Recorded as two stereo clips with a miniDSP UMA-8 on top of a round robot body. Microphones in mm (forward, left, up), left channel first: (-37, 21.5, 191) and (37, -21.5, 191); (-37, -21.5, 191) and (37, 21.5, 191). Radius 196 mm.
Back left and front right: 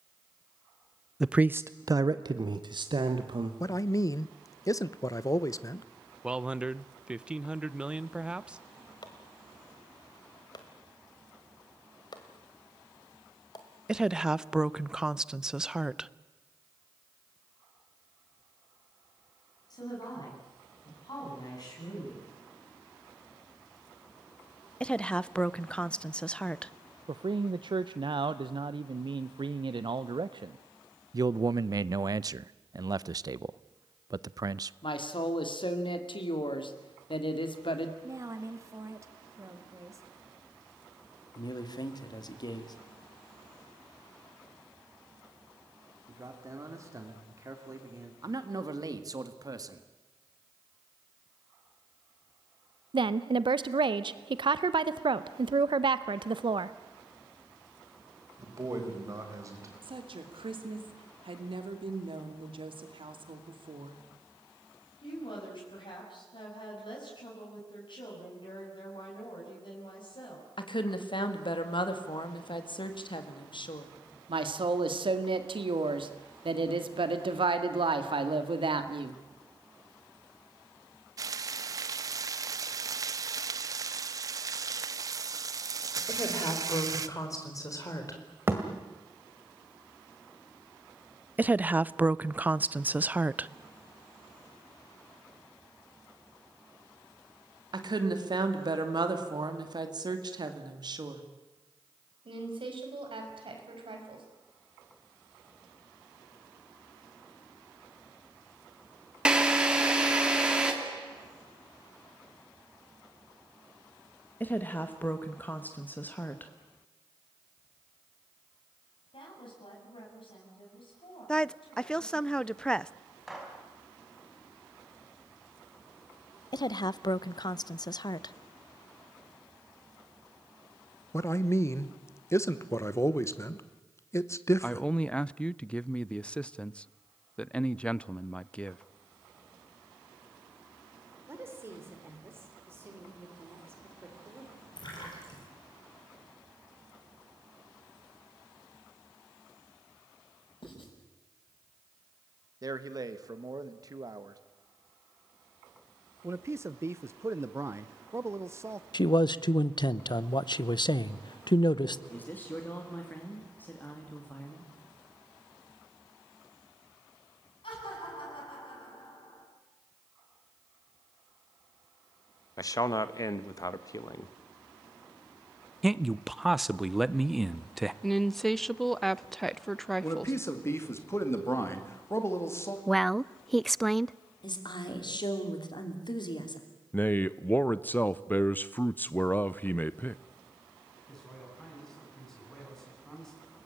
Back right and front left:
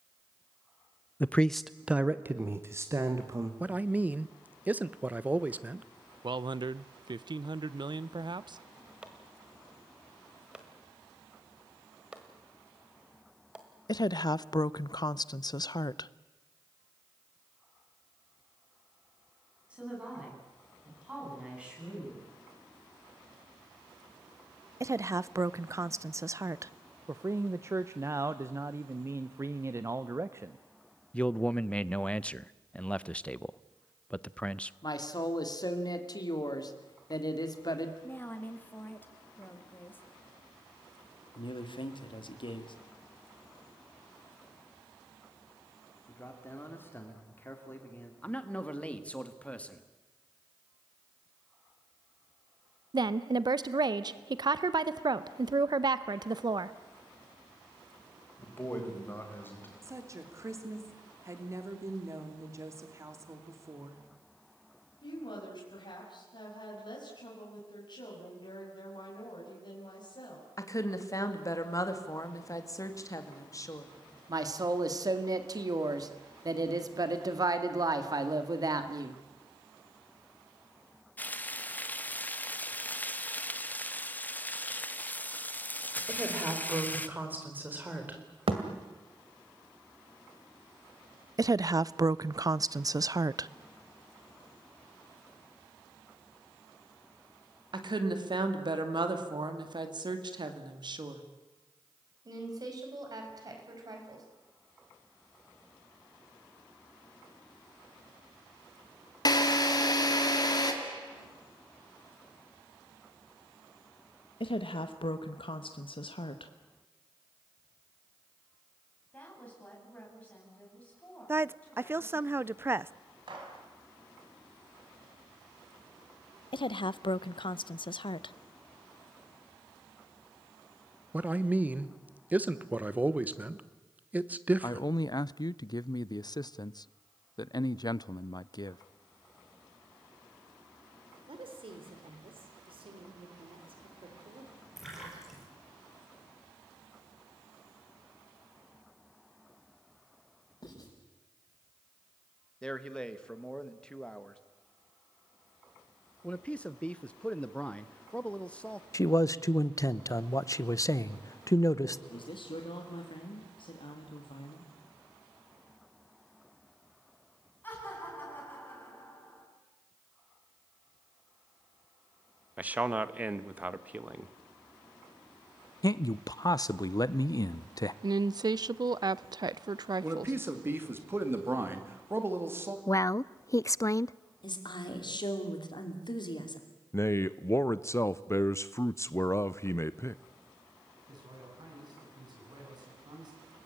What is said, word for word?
The priest directed me to stand upon... What I mean isn't what I've always meant. twelve hundred, fifteen hundred million, perhaps? It had half broken Constance's heart. So have I. Hollow knife shrewd. It had half broken Constance's heart. For freeing the church now does not even mean freeing it in all directions. The old woman made no answer and left the stable. But the prince... My soul is so knit to yours that it is but a... Now I'm in for it, Rogue Grace. Nearly fainted as he gazed. He dropped down on his stomach and carefully began... I'm not an overlaid sort of person. Then, in a burst of rage, he caught her by the throat and threw her backward to the floor. The boy did not hesitate. Such a Christmas had never been known in the Joseph household before. You mothers, perhaps, have had less trouble with their children during their minority than myself. I couldn't have found a better mother for him if I'd searched heaven, I'm sure. My soul is so knit to yours that it is but a divided life I live without you. It had half broken Constance's heart. It had half broken Constance's heart. I couldn't have found a better mother for him if I'd searched heaven, I'm sure. An insatiable appetite for trifles. It had half broken Constance's heart. That was what the representative was for. Besides, I feel somehow depressed. It had half broken Constance's heart. What I mean isn't what I've always meant. It's different. I only ask you to give me the assistance that any gentleman might give. Let us see, Zephyr, assuming you can ask quickly. There he lay for more than two hours. When a piece of beef was put in the brine, rub a little salt. She was too intent on what she was saying to notice. Is this your dog, my friend? Said Anne to Violet. I shall not end without appealing. Can't you possibly let me in to... An insatiable appetite for trifles. When a piece of beef was put in the brine, rub a little salt. Well, he explained. His eyes shone with enthusiasm. Nay, war itself bears fruits whereof he may pick.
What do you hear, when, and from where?
1.2 s a man speaking: 115° right, 0.7 m; by 3.5 s 20° right, 1.7 m
3.6 s a man speaking: 100° left, 0.7 m
6.2 s a man speaking: 45° left, 0.8 m
9.0 s chopping: 110° left, 1.4 m
13.9 s a woman speaking: 110° right, 0.7 m
19.7 s a woman speaking: 105° left, 9 m
24.8 s a woman speaking: 75° left, 0.9 m
27.1 s a man speaking: 25° right, 0.8 m
31.1 s a man speaking: 75° right, 0.6 m
34.8 s a woman speaking: 170° left, 2.5 m
38.0 s a woman speaking: 85° right, 2.5 m
41.4 s a man speaking: 170° right, 2 m
46.1 s a man speaking: 85° right, 2.5 m
48.2 s a man speaking: 75° right, 1.9 m
52.9 s a woman speaking: 5° right, 0.7 m
58.4 s a man speaking: 85° right, 4.5 m
59.8 s a woman speaking: 25° right, 2.5 m
65.0 s a woman speaking: 175° left, 6 m
70.6 s a woman speaking: 160° left, 2.5 m
74.3 s a woman speaking: 15° right, 1.9 m
81.2 s frying: 80° right, 0.8 m
86.1 s a woman speaking: 100° left, 4.5 m
88.5 s a thud: 35° left, 2.0 m
91.4 s a woman speaking: 30° left, 0.8 m
97.7 s a woman speaking: straight ahead, 2.5 m
102.2 s a woman speaking: 15° right, 5.5 m
109.2 s a drill: 110° right, 3 m
114.4 s a woman speaking: 140° right, 1.2 m
119.1 s a woman speaking: 135° left, 8.5 m
121.3 s a woman speaking: 75° left, 0.7 m
123.3 s a gunshot: 55° left, 4 m
126.5 s a woman speaking: 170° right, 0.6 m
131.1 s a man speaking: 100° left, 1.3 m
134.6 s a man speaking: 135° right, 0.7 m
141.3 s a woman speaking: 35° left, 3.5 m
144.8 s a splash: 115° left, 7 m
150.6 s writing: 165° left, 7.5 m
152.6 s a man speaking: 70° right, 1.8 m
156.2 s a man speaking: 80° right, 0.9 m
158.9 s a man speaking: 165° left, 0.9 m
162.1 s a man speaking: 140° right, 2.5 m
167.6 s laughter: 140° left, 9 m
172.6 s a man speaking: 100° left, 1.0 m
175.8 s a man speaking: 120° right, 0.7 m
178.0 s a woman speaking: 65° left, 0.7 m
180.0 s a man speaking: 90° left, 2.5 m
182.9 s a woman speaking: 125° right, 0.5 m
184.4 s a woman speaking: straight behind, 3 m
186.9 s a man speaking: 160° right, 0.8 m
191.1 s a man speaking: 65° left, 8 m